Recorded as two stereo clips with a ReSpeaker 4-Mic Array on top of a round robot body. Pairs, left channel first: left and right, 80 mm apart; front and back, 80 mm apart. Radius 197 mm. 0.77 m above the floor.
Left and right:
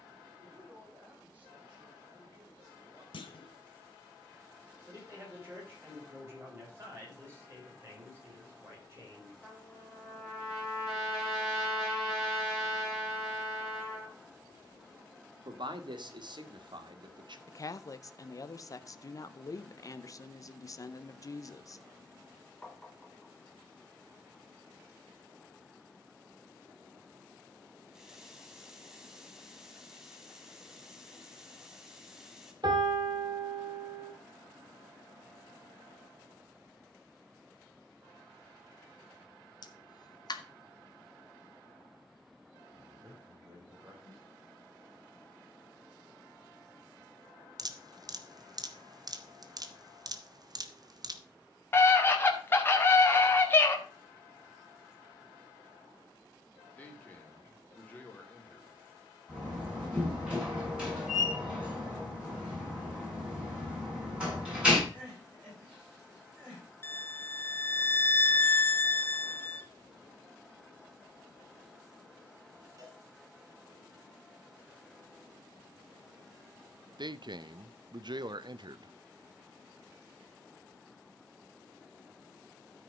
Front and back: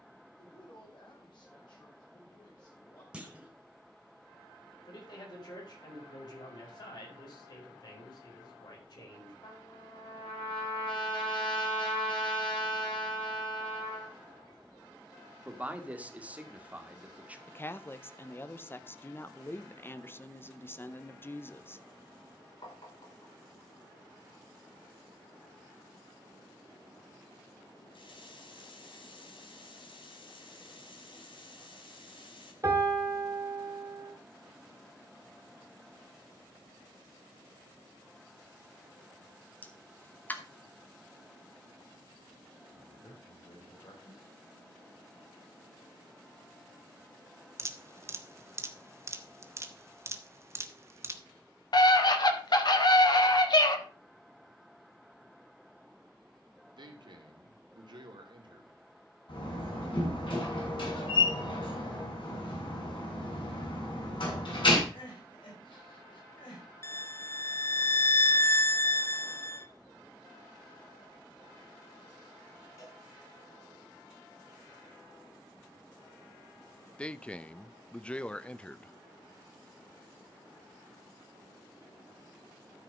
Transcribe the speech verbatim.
So if they have the church and the clergy on their side, this state of things is right change. For by this is signified that the, the Catholics and the other sects do not believe that Anderson is a descendant of Jesus. Day came, the jailer entered.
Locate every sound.
0.4 s a woman speaking: 15° right, 3.5 m; by 3.0 s 35° right, 3.5 m
3.1 s a clunk: 105° left, 0.8 m
4.8 s a man speaking: 30° right, 5.5 m
9.4 s a trumpet: 5° right, 4 m
15.4 s a man speaking: 105° right, 1.5 m
17.5 s a woman speaking: 55° left, 1.0 m
22.6 s tapping: 10° left, 2 m
27.9 s a running tap: 5° right, 1.6 m
32.6 s a piano: 125° right, 1.6 m
39.6 s a pop: 70° left, 1.5 m
42.7 s a man speaking: 35° right, 5.5 m
47.6 s dripping: 125° right, 1.1 m
51.7 s a scream: 30° left, 1.7 m
56.8 s a man speaking: 160° left, 2.5 m
59.3 s a door slam: 10° right, 6 m
64.9 s crying: 15° right, 6 m
66.8 s a violin: 40° left, 1.0 m
72.8 s a cowbell: 45° right, 4.5 m
77.0 s a man speaking: 75° right, 0.6 m